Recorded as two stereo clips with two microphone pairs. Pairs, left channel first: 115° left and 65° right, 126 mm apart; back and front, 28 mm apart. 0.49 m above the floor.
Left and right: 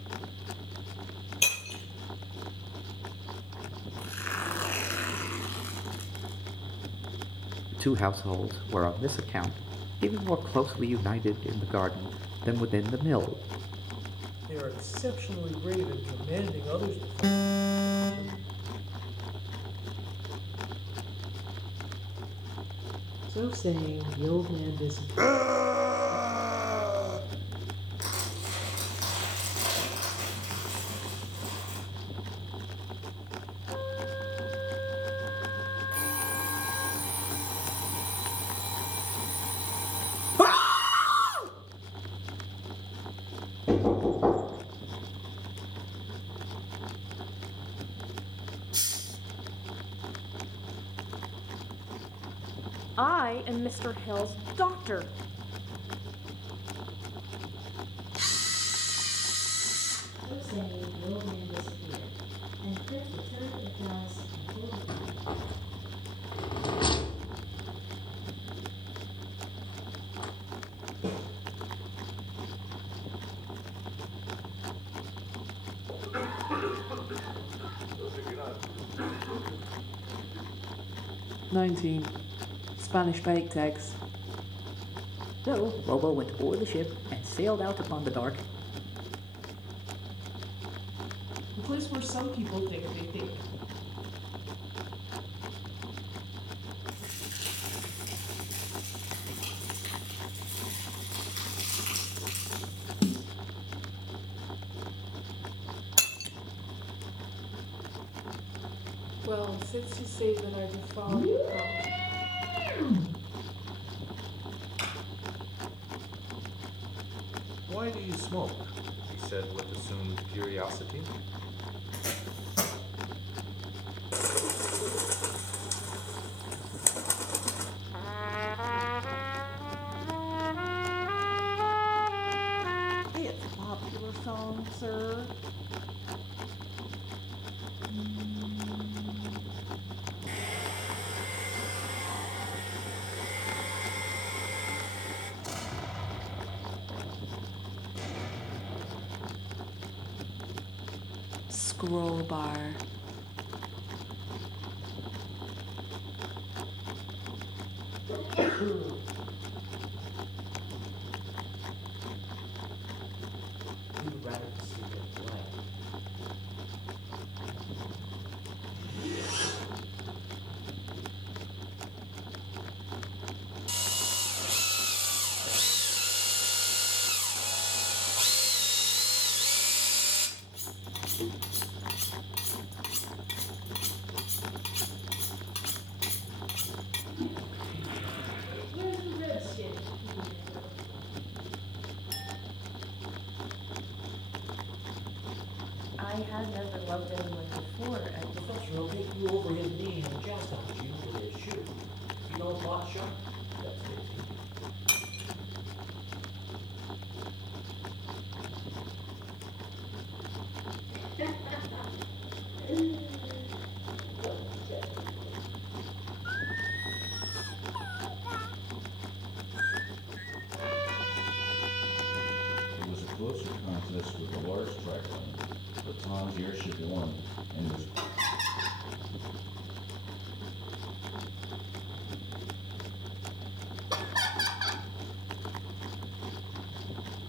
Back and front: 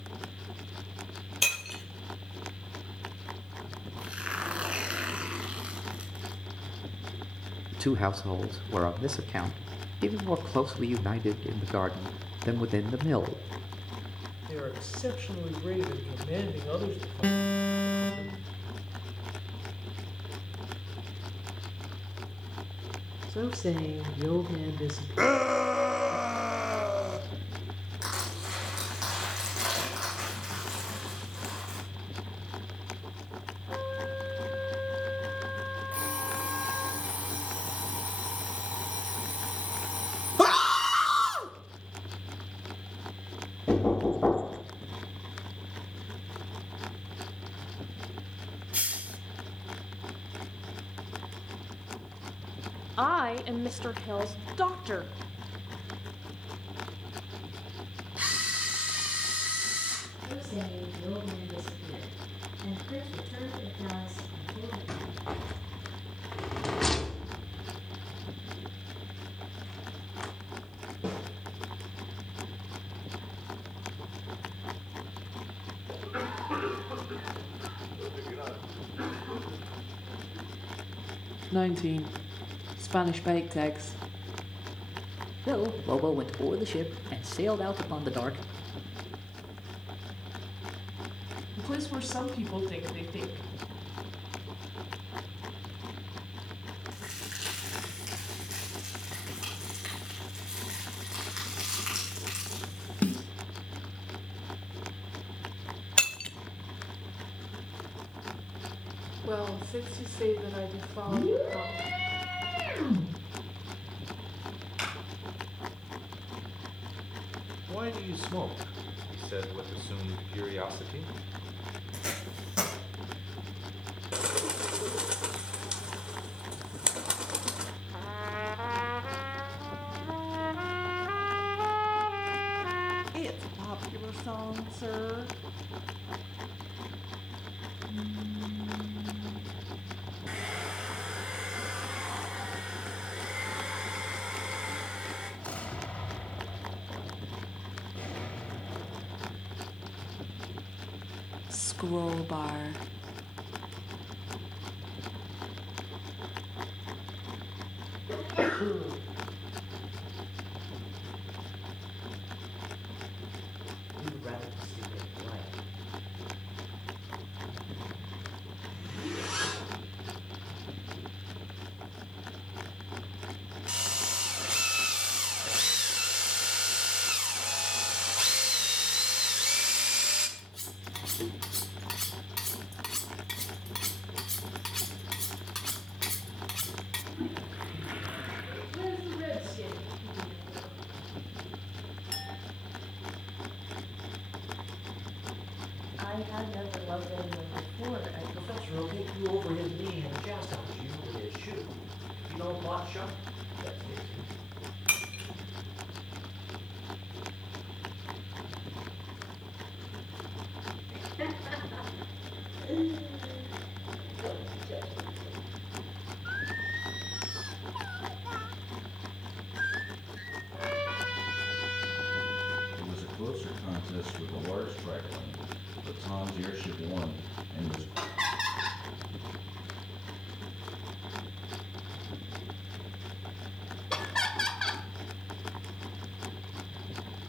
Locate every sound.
1.4 s breaking glass: 85° left, 5 m
4.0 s tearing paper: 45° left, 2 m
7.7 s a man speaking: straight ahead, 0.8 m
14.5 s a man speaking: 135° right, 1.9 m
17.2 s an alarm: 170° left, 1.6 m
23.3 s a woman speaking: 55° right, 1.0 m
25.2 s a shout: 60° right, 1.0 m
28.0 s crushing: 70° right, 9.5 m
33.7 s a flute: 65° left, 9 m
35.9 s an alarm clock: 10° left, 4.5 m
40.4 s a scream: 150° left, 1.1 m
43.7 s knocking: 150° right, 0.7 m
48.7 s a hiss: 10° right, 0.8 m
53.0 s a woman speaking: 50° left, 0.8 m
58.2 s a camera shutter: 30° right, 4 m
60.2 s a woman speaking: 75° right, 7 m
64.9 s a rattle: 105° left, 0.8 m
71.0 s a snare drum: 50° right, 8.5 m
75.9 s a cough: straight ahead, 1.5 m
81.5 s a woman speaking: 155° left, 0.7 m
85.5 s a man speaking: 90° left, 0.9 m
91.6 s a woman speaking: 100° right, 3 m
96.9 s a crack: 65° right, 8.5 m
103.0 s a snare drum: 155° left, 1.0 m
106.0 s breaking glass: 125° right, 0.9 m
109.3 s a woman speaking: 40° right, 2.0 m
111.1 s a scream: 70° left, 5 m
114.8 s a clap: 65° right, 8.5 m
117.7 s a man speaking: straight ahead, 1.8 m
121.9 s tape being pulled: 55° left, 5.5 m
124.1 s a bird: 50° left, 1.2 m
127.9 s a trumpet: 35° left, 0.6 m
133.1 s a woman speaking: 105° left, 0.8 m
137.8 s a pop: 85° right, 8 m
140.3 s a hair dryer: 60° right, 2 m
145.4 s an explosion: 155° right, 1.8 m
151.5 s a woman speaking: 170° right, 0.7 m
158.1 s a sneeze: 135° left, 2 m
164.0 s a man speaking: 30° right, 2 m
168.7 s a zipper: 70° right, 6 m
173.7 s a drill: 45° right, 1.8 m
180.4 s cutlery clinking: 105° left, 0.8 m
187.1 s a toilet flushing: 15° right, 2 m
188.7 s a woman speaking: 50° right, 8.5 m
192.1 s a clink: 115° left, 1.9 m
196.0 s a woman speaking: 25° left, 3 m
198.3 s a man speaking: 55° right, 9 m
204.9 s breaking glass: 15° right, 2.5 m
210.9 s laughter: 105° left, 6.5 m
216.2 s singing: 40° left, 0.8 m
220.5 s a trumpet: 35° right, 3.5 m
222.8 s a man speaking: 100° left, 4 m
227.9 s laughter: 55° right, 4 m
233.9 s laughter: 120° right, 1.7 m